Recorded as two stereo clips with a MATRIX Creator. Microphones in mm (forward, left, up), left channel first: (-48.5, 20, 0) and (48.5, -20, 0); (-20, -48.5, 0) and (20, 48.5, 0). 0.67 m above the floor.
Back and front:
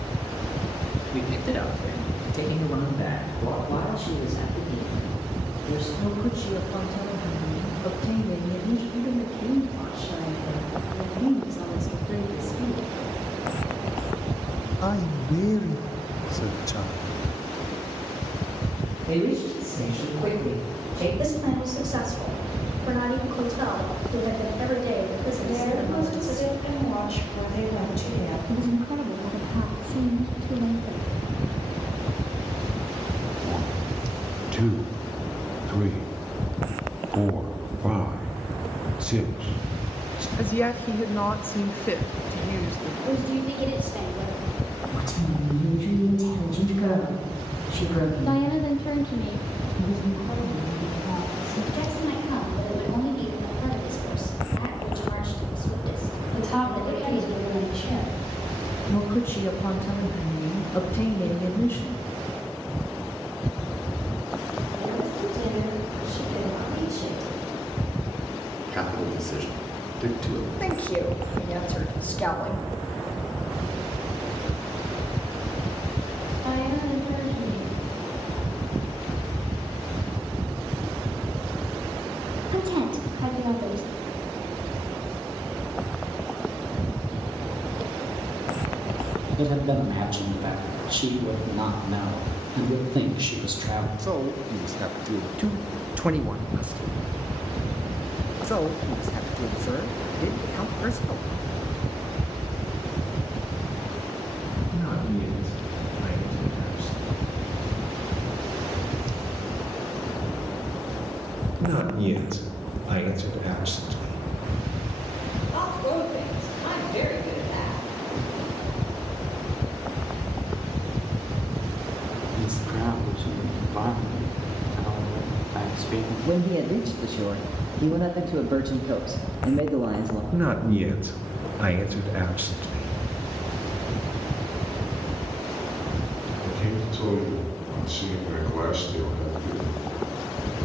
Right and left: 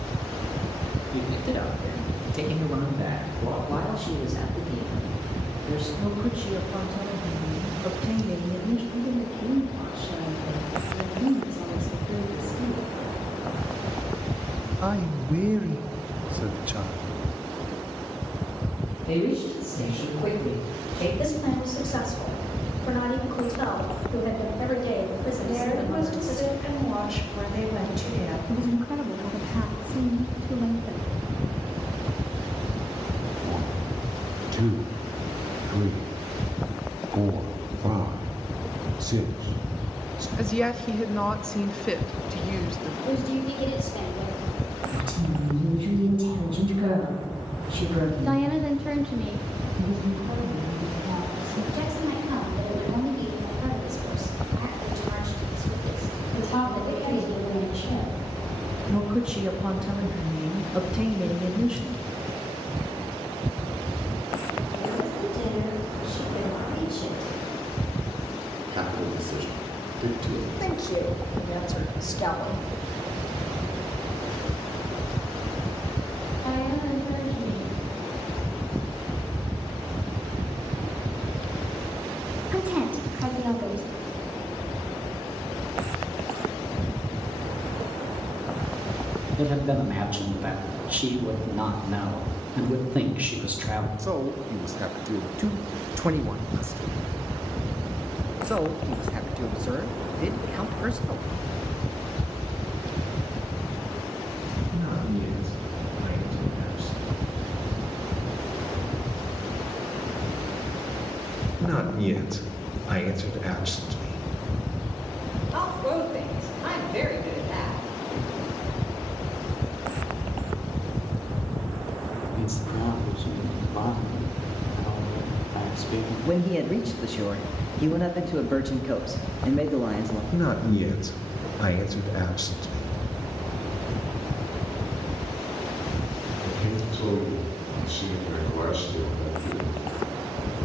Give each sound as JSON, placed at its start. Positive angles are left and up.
{"t": 1.1, "sound": "a man speaking", "azimuth_deg": -120, "distance_m": 1.8}
{"t": 3.7, "sound": "a man speaking", "azimuth_deg": 160, "distance_m": 1.4}
{"t": 6.0, "sound": "a woman speaking", "azimuth_deg": 135, "distance_m": 1.0}
{"t": 8.9, "sound": "a woman speaking", "azimuth_deg": 70, "distance_m": 1.5}
{"t": 14.8, "sound": "a man speaking", "azimuth_deg": 135, "distance_m": 0.5}
{"t": 19.1, "sound": "a man speaking", "azimuth_deg": -85, "distance_m": 3.0}
{"t": 21.2, "sound": "a woman speaking", "azimuth_deg": -70, "distance_m": 3.0}
{"t": 25.5, "sound": "a woman speaking", "azimuth_deg": 155, "distance_m": 3.5}
{"t": 28.5, "sound": "a woman speaking", "azimuth_deg": 0, "distance_m": 1.1}
{"t": 33.4, "sound": "a man speaking", "azimuth_deg": 55, "distance_m": 1.1}
{"t": 40.4, "sound": "a woman speaking", "azimuth_deg": 180, "distance_m": 0.5}
{"t": 43.0, "sound": "a woman speaking", "azimuth_deg": -95, "distance_m": 2.5}
{"t": 44.9, "sound": "a woman speaking", "azimuth_deg": 105, "distance_m": 5.0}
{"t": 48.2, "sound": "a woman speaking", "azimuth_deg": 145, "distance_m": 0.9}
{"t": 49.8, "sound": "a woman speaking", "azimuth_deg": 110, "distance_m": 4.5}
{"t": 51.7, "sound": "a woman speaking", "azimuth_deg": 120, "distance_m": 3.0}
{"t": 56.3, "sound": "a woman speaking", "azimuth_deg": -120, "distance_m": 5.0}
{"t": 58.9, "sound": "a woman speaking", "azimuth_deg": 135, "distance_m": 1.0}
{"t": 64.8, "sound": "a woman speaking", "azimuth_deg": -75, "distance_m": 4.5}
{"t": 68.7, "sound": "a man speaking", "azimuth_deg": 75, "distance_m": 1.7}
{"t": 70.6, "sound": "a woman speaking", "azimuth_deg": -135, "distance_m": 1.2}
{"t": 76.4, "sound": "a woman speaking", "azimuth_deg": -55, "distance_m": 5.5}
{"t": 82.5, "sound": "a woman speaking", "azimuth_deg": -5, "distance_m": 1.4}
{"t": 89.4, "sound": "a man speaking", "azimuth_deg": -5, "distance_m": 1.7}
{"t": 94.0, "sound": "a man speaking", "azimuth_deg": 20, "distance_m": 0.8}
{"t": 95.4, "sound": "a man speaking", "azimuth_deg": 40, "distance_m": 0.6}
{"t": 98.4, "sound": "a man speaking", "azimuth_deg": 135, "distance_m": 0.5}
{"t": 104.7, "sound": "a man speaking", "azimuth_deg": 85, "distance_m": 5.0}
{"t": 111.6, "sound": "a man speaking", "azimuth_deg": -25, "distance_m": 1.7}
{"t": 115.5, "sound": "a woman speaking", "azimuth_deg": 150, "distance_m": 3.0}
{"t": 122.3, "sound": "a man speaking", "azimuth_deg": -100, "distance_m": 1.4}
{"t": 126.2, "sound": "a man speaking", "azimuth_deg": -25, "distance_m": 0.7}
{"t": 130.3, "sound": "a man speaking", "azimuth_deg": -85, "distance_m": 0.8}
{"t": 136.4, "sound": "a man speaking", "azimuth_deg": -110, "distance_m": 5.0}